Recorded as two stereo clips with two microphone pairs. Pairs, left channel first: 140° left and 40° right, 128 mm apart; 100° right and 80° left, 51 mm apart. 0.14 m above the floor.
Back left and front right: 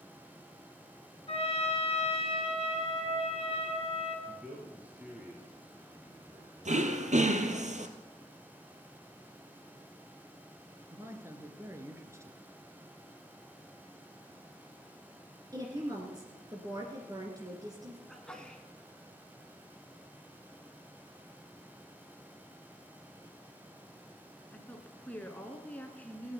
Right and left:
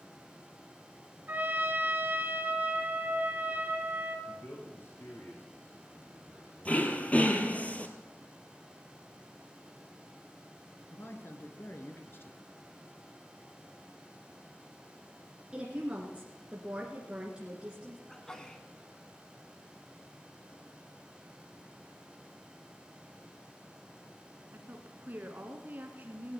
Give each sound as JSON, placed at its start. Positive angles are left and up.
{"t": 1.3, "sound": "a trumpet", "azimuth_deg": 125, "distance_m": 1.8}
{"t": 4.3, "sound": "a man speaking", "azimuth_deg": -115, "distance_m": 3.0}
{"t": 6.7, "sound": "throat clearing", "azimuth_deg": -40, "distance_m": 1.3}
{"t": 10.9, "sound": "a man speaking", "azimuth_deg": -100, "distance_m": 1.7}
{"t": 15.5, "sound": "a woman speaking", "azimuth_deg": 15, "distance_m": 1.7}
{"t": 18.1, "sound": "a sneeze", "azimuth_deg": -150, "distance_m": 1.4}
{"t": 24.5, "sound": "a woman speaking", "azimuth_deg": 75, "distance_m": 1.5}